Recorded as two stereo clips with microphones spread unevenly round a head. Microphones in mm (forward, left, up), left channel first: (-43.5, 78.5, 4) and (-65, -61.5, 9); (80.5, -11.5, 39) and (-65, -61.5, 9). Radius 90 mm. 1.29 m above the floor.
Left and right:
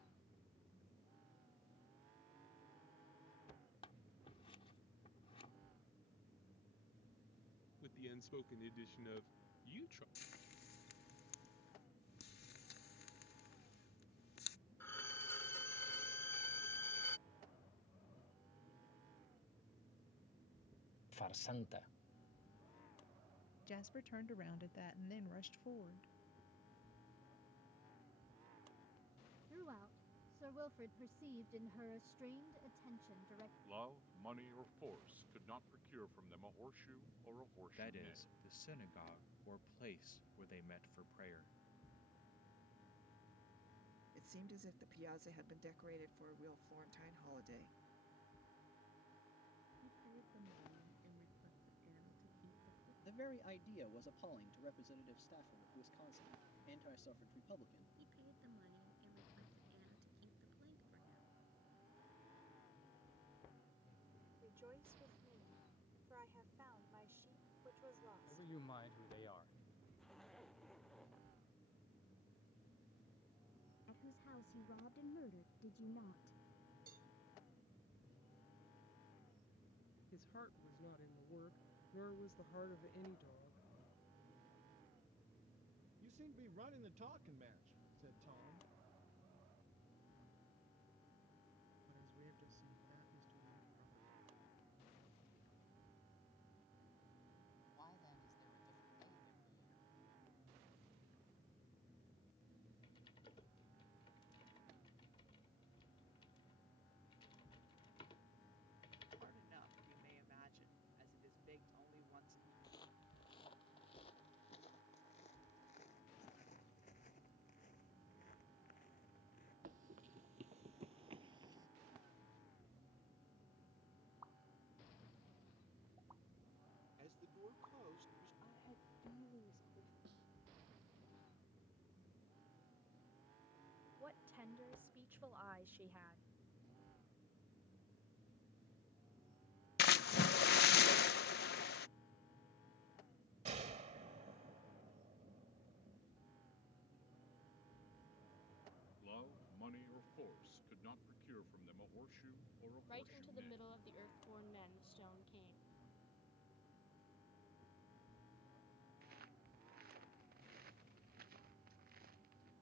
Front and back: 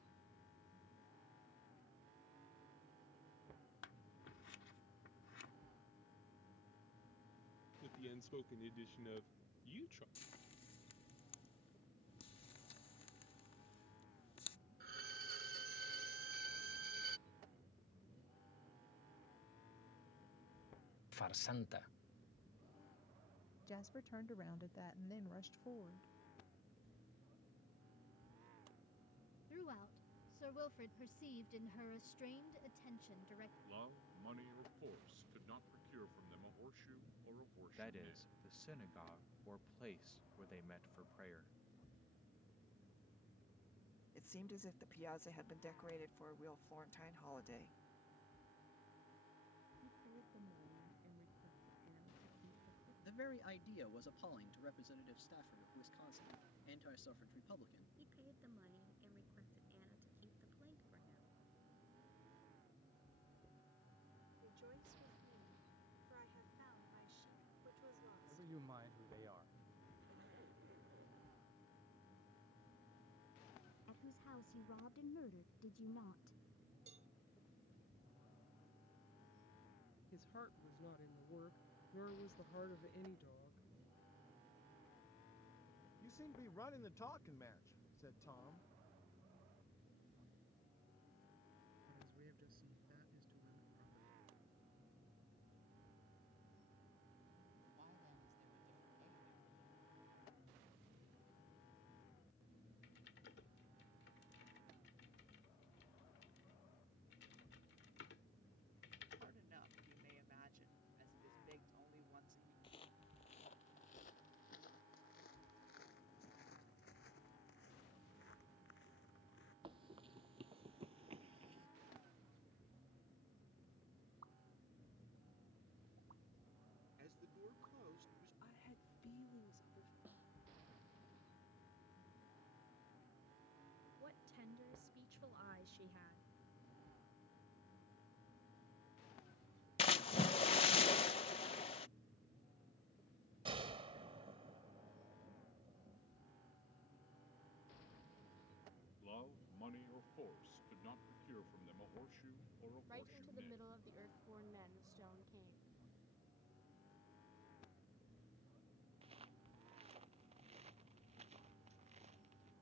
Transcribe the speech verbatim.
With the unspoken addition of, you try. Farsanta. Jasper turned around at that and then rushed forward. Throughout, Sir Wilfrid perceived in her a strained attention directed. Love, money, or force could not procure from them a horseshoe or a horseshoe That is, head. The synagogue or place where they met for prayer. It seemed as if the piazza had been decorated for a real Florentine holiday. He prayed the morning and requested Anne to keep the... The very idea was appalling to Representative Stafford of Wisconsin, anti-suffrage Republican. He paid the money and requested Anna to keep the plank for him. Rejoice with me, for I have found my sheep which was lost. Never you mind who they are. At whose house you robbed and murdered, did you not? His heart was not in the work, nor was the heart of any dog. You seem to be running the talking match, said Tom. On his way to see that is to limit property. Why then is there a different day than Hard enough, you may imagine, as it is baked only once a year. As the door closed, I had feelings of the... What tender, speechful eyes she had. Love, money, or force could not procure from them a horseshoe or a right horseshoe Right into the middle of the earth-born men the stone came.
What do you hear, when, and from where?
3.8 s scissors: 20° left
7.8 s a man speaking: 75° left
10.2 s frying: 80° left
14.8 s a violin: 155° left
21.1 s a man speaking: 35° left
23.7 s a woman speaking: 95° left
29.5 s a woman speaking: 20° right
33.6 s a man speaking: straight behind
37.8 s a man speaking: 105° left
44.1 s a woman speaking: 60° right
49.8 s a woman speaking: 120° right
53.0 s a man speaking: 25° left
58.0 s a woman speaking: 85° right
64.4 s a woman speaking: 170° right
68.3 s a man speaking: 135° left
70.0 s a zipper: 170° left
73.9 s a woman speaking: 40° left
76.9 s a cowbell: 115° right
80.1 s a woman speaking: 55° left
86.0 s a man speaking: 60° right
91.8 s a man speaking: 135° right
97.8 s a woman speaking: 145° left
102.8 s typing on a keyboard: 15° left
109.2 s a woman speaking: 125° right
112.6 s footsteps: 25° left; by 119.5 s 30° left
119.6 s running footsteps: 100° right; by 121.7 s 125° right
124.2 s a pop: 165° right
127.0 s a man speaking: 140° right
128.4 s a woman speaking: 15° left
130.1 s a snare drum: 80° right
134.0 s a woman speaking: 175° right
139.8 s a splash: 80° left
143.4 s a gunshot: 105° right
149.0 s a man speaking: 75° left
152.9 s a woman speaking: 130° left
159.0 s footsteps: 105° right; by 162.5 s 115° right